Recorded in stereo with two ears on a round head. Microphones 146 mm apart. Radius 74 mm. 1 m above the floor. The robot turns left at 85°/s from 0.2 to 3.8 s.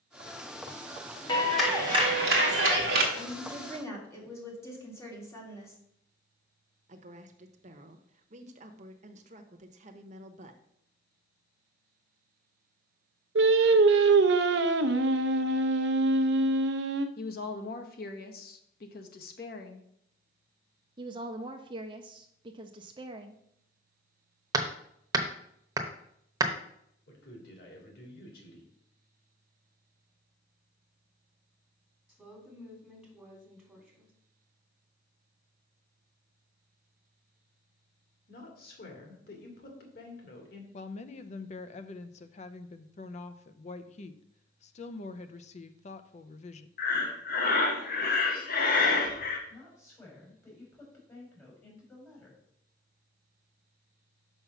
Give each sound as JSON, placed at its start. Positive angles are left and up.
{"t": 1.3, "sound": "a clap", "azimuth_deg": 25, "distance_m": 1.8}
{"t": 3.2, "sound": "a woman speaking", "azimuth_deg": -145, "distance_m": 2.5}
{"t": 6.9, "sound": "a woman speaking", "side_deg": -40, "distance_m": 0.9}
{"t": 13.3, "sound": "singing", "side_deg": -75, "distance_m": 0.6}
{"t": 17.2, "sound": "a woman speaking", "side_deg": 55, "distance_m": 1.1}
{"t": 21.0, "sound": "a woman speaking", "side_deg": -25, "distance_m": 0.6}
{"t": 24.5, "sound": "hammering", "side_deg": -20, "distance_m": 0.8}
{"t": 27.1, "sound": "a man speaking", "side_deg": 60, "distance_m": 3.0}
{"t": 32.1, "sound": "a woman speaking", "side_deg": 0, "distance_m": 2.5}
{"t": 38.3, "sound": "a woman speaking", "side_deg": 55, "distance_m": 2.5}
{"t": 40.7, "sound": "a woman speaking", "side_deg": 40, "distance_m": 0.6}
{"t": 46.8, "sound": "breathing", "side_deg": 55, "distance_m": 1.4}
{"t": 49.5, "sound": "a woman speaking", "side_deg": 15, "distance_m": 4.5}